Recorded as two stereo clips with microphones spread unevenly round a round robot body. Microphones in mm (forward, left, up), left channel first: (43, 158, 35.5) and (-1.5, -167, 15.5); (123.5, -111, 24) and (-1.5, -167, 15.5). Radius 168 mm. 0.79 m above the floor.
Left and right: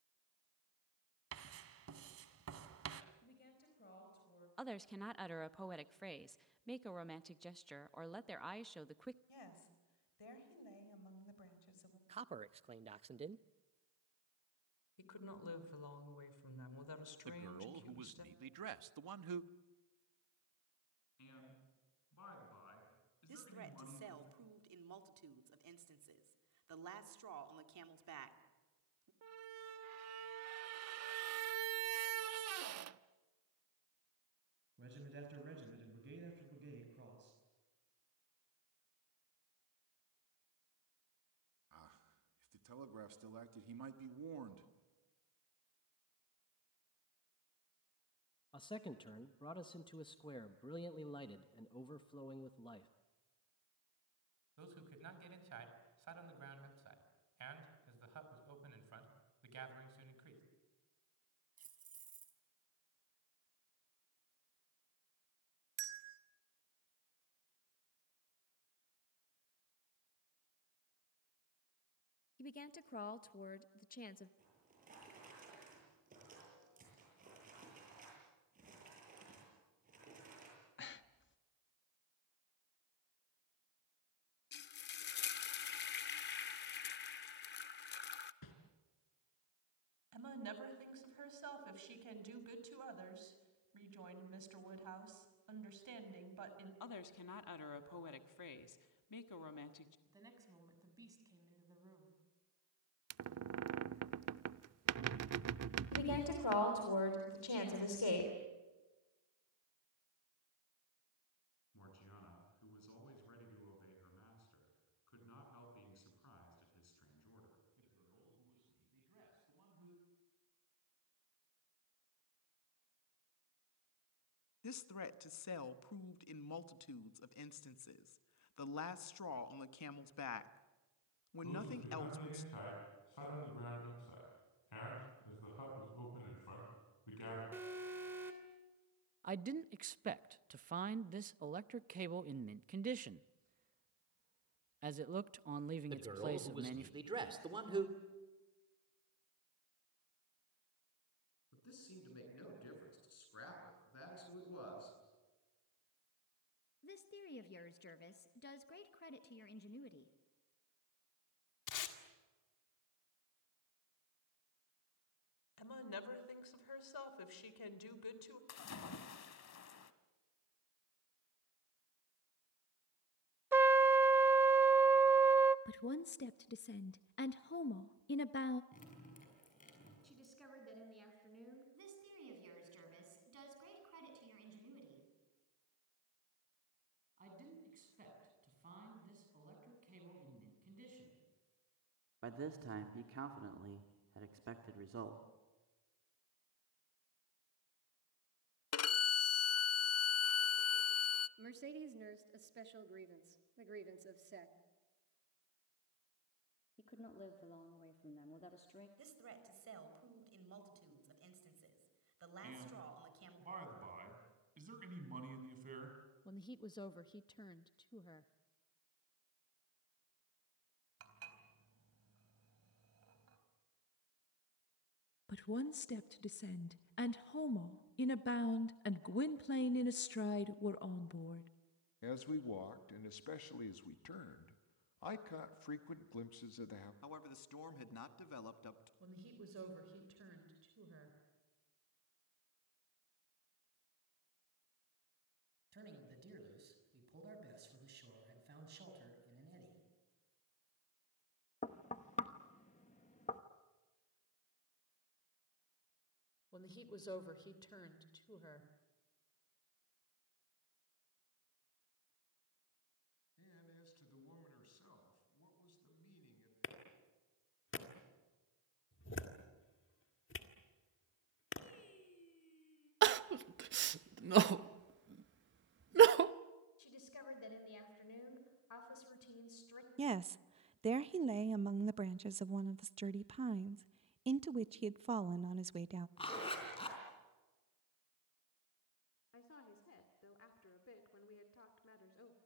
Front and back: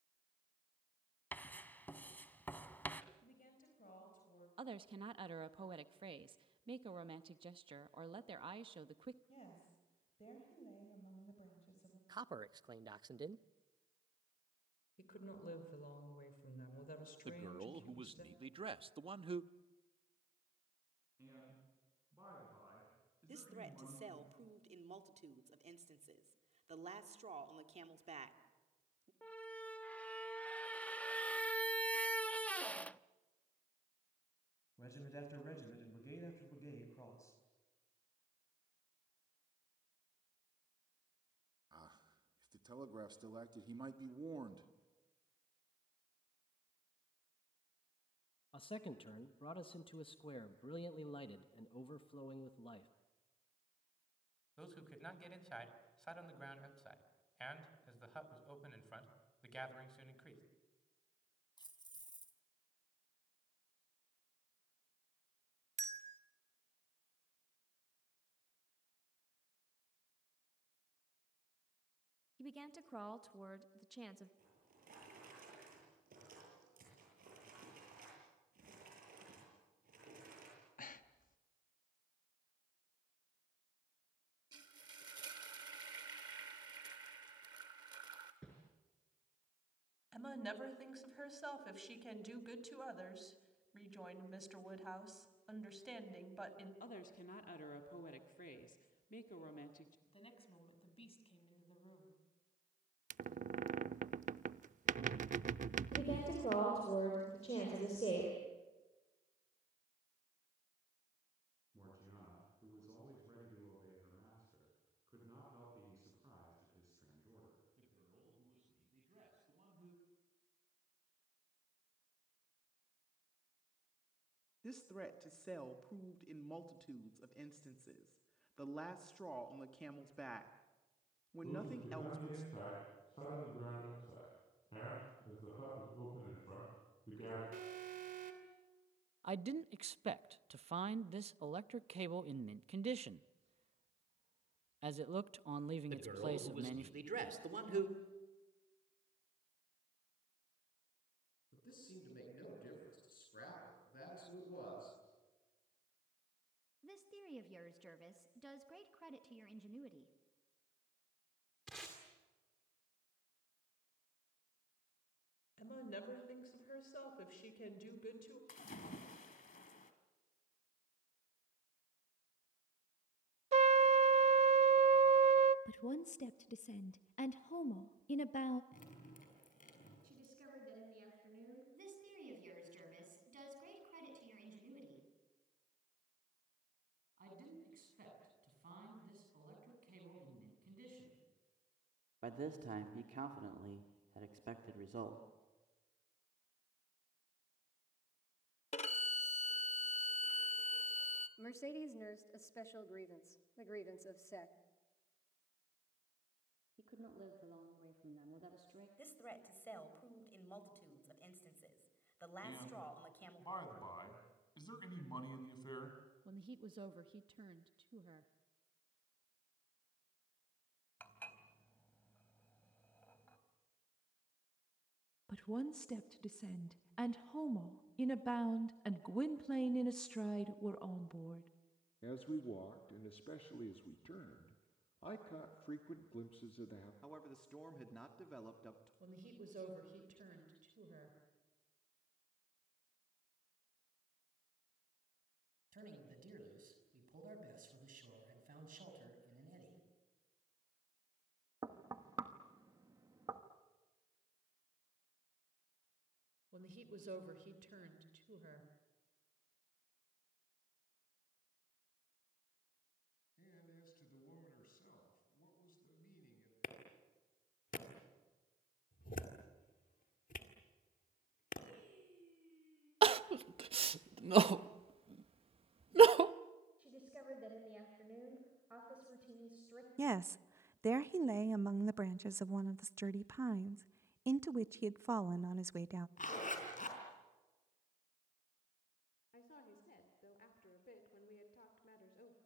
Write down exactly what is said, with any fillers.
Others cannot utter a poetic phrase, make a romantic gesture, or let their eyes show the quick... Yes, there he lay among the branches of... Copper, exclaimed Oxenden. He could not live a long way from them without a strange... The girl who was neatly dressed, the one who... And, by the by... This threat to sell proved in multitudes of instances the last straw on the camel's back. Regiment after regiment and brigade after brigade crossed. Ah, if the telegraph still acted, he might be warned. A second turn brought us into a square brilliantly lighted and overflowing with life. Those who could not get inside sat on the ground outside, and, as the hut was open in front, the gathering soon increased. He began to crawl toward the chance of... Emma never thinks of herself if she can do good to others, rejoined Mister Woodhouse, understanding, but in... Others cannot utter a poetic phrase, make a romantic... The next moment, the beast came into the room. He began to crawl toward the chance of escape. Morgiana, who was always ready to obey her master, could not help being surprised at his strange order. The girl who was neatly dressed, the one who... This threat to sell proved in multitudes of instances the last straw on the camel's back, when Those nothing else would... Sat on the ground outside, and, as the hut was open in front, the gathering... I didn't expect to find this electric cable in mint condition, as it looked on leaving the its place of manufacture. dressed, the one who... But this seemed to make no difference to scrap it, that's who it was. This theory of yours, Jervis, does great credit to your ingenuity. Emma never thinks of herself if she can do good to... But one step to descend, and Homo, in a bow... She discovered that in the afternoon... This theory of yours, Jervis, does great credit to your ingenuity. I didn't expect to find this electric cable in mint condition. By this time, he confidently had expected result. Mercedes nursed a special grievance, the grievance of Seth. He could not live a long way from them without a strength. This threat to sell proved in multitudes of instances the last and straw on the camel. By the by, is there any money in the affair? When the heat was over, he turned to her. But one step to descend, and Homo in a bound, and Gwynplaine in a stride were on board. As we walked, and especially as we turned, I caught frequent glimpses of the house. However, the storm had not developed up to... When the heat was over, he turned to her. Turning the deer loose, we pulled our best for the shore and found shelter in an eddy. When the heat was over, he turned to her. And as to the woman herself, what was the meaning of... No. No. She discovered that in the afternoon, office routines strict... Yes, there he lay among the branches of one of the sturdy pines, into which he had fallen on his way down. I saw his head, though after a bit, when we had talked matters over.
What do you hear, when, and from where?
1.3 s writing: 50° right, 1.6 m
3.2 s a woman speaking: 20° left, 4.5 m
4.6 s a woman speaking: 175° left, 0.7 m
9.3 s a woman speaking: 90° left, 4 m
12.1 s a man speaking: 150° right, 0.5 m
15.0 s a woman speaking: 55° left, 3.5 m
17.2 s a man speaking: 115° right, 1.1 m
21.2 s a man speaking: 125° left, 8 m
23.3 s a woman speaking: 130° right, 2.5 m
29.2 s a squeak: 55° right, 0.9 m
34.8 s a man speaking: 40° right, 5 m
41.7 s a man speaking: 105° right, 1.7 m
48.5 s a man speaking: 10° left, 1.0 m
54.6 s a man speaking: 60° right, 6 m
61.6 s keys jangling: 30° right, 3.5 m
65.8 s a bell: 130° right, 1.7 m
72.4 s a woman speaking: 120° left, 1.0 m
74.4 s a drawer: 165° right, 9.5 m
80.8 s breathing: 25° left, 1.0 m
84.5 s frying: 135° left, 0.6 m
88.4 s a whoosh: 110° left, 4 m
90.1 s a woman speaking: 65° right, 6 m
96.8 s a woman speaking: 55° left, 1.7 m
100.1 s a woman speaking: 20° right, 6 m
103.1 s a squeak: 140° right, 0.6 m
105.9 s a woman speaking: 90° left, 3.5 m
111.7 s a man speaking: 125° left, 9 m
117.8 s a man speaking: 125° right, 8 m
124.6 s a woman speaking: 110° left, 1.1 m
131.4 s a man speaking: 100° left, 8 m
137.5 s an alarm: straight behind, 3 m
139.2 s a man speaking: 155° right, 0.5 m
145.9 s a man speaking: 175° right, 3 m
151.5 s a man speaking: 40° left, 9.5 m
156.8 s a woman speaking: 120° left, 1.1 m
161.7 s tape being pulled: 115° left, 2.5 m
165.6 s a woman speaking: 65° left, 3 m
168.5 s a splash: 45° left, 1.3 m
173.5 s a trumpet: straight behind, 0.7 m
175.7 s a woman speaking: 25° left, 0.7 m
178.7 s dripping: 15° left, 5.5 m
180.0 s a woman speaking: 170° left, 7 m
181.7 s a woman speaking: 145° right, 9 m
187.2 s a man speaking: 165° right, 7.5 m
192.2 s a man speaking: 150° right, 1.8 m
198.7 s a violin: 50° left, 0.5 m
201.4 s a woman speaking: 45° right, 2.0 m
206.8 s a woman speaking: 155° left, 1.7 m
209.0 s a woman speaking: 50° right, 5.5 m
212.4 s a man speaking: 30° right, 6 m
216.2 s a woman speaking: 160° left, 0.6 m
221.0 s dishes clattering: 55° right, 3.5 m
225.3 s a woman speaking: 110° left, 0.8 m
232.0 s a man speaking: 85° left, 1.1 m
237.0 s a man speaking: 110° left, 1.7 m
239.0 s a woman speaking: 150° right, 4 m
245.7 s a man speaking: 160° right, 7 m
251.6 s knocking: 145° left, 1.0 m
256.5 s a woman speaking: 160° left, 2.5 m
263.4 s a man speaking: 40° left, 5 m
266.6 s a clap: 30° left, 2 m
271.6 s singing: 150° left, 5 m
273.0 s crying: 140° right, 0.7 m
276.8 s a woman speaking: 120° left, 3 m
280.0 s a woman speaking: 130° right, 0.6 m
286.2 s a zipper: 10° left, 5 m
289.3 s a woman speaking: 35° left, 2 m